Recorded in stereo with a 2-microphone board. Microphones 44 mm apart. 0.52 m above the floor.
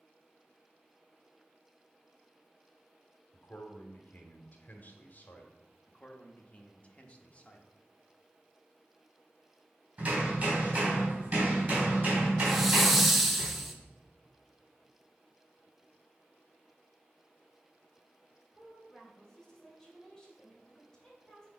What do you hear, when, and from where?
3.3 s a man speaking: 45° left (ahead or behind), 1.3 m
5.9 s a man speaking: 30° left (ahead or behind), 1.0 m
10.0 s hammering: 35° right (ahead or behind), 3.5 m
12.4 s a hiss: 5° right (ahead or behind), 1.0 m
18.5 s a woman speaking: 10° left (ahead or behind), 2.5 m